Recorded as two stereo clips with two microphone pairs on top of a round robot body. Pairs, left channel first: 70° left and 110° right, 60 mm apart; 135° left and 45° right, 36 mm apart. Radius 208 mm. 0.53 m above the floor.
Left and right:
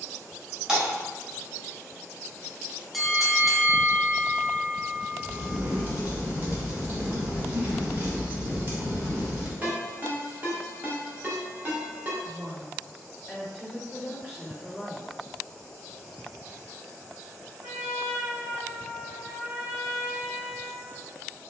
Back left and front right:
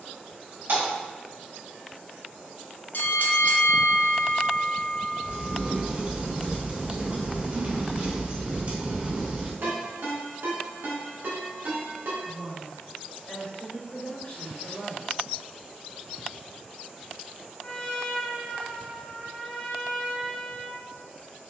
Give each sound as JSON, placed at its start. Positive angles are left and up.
{"t": 0.7, "sound": "a splash", "azimuth_deg": -30, "distance_m": 1.6}
{"t": 2.9, "sound": "a bell", "azimuth_deg": 160, "distance_m": 0.6}
{"t": 5.2, "sound": "a crack", "azimuth_deg": -80, "distance_m": 1.6}
{"t": 9.6, "sound": "a ringtone", "azimuth_deg": -50, "distance_m": 1.4}
{"t": 12.2, "sound": "a woman speaking", "azimuth_deg": 155, "distance_m": 1.9}
{"t": 17.6, "sound": "a trumpet", "azimuth_deg": -170, "distance_m": 1.1}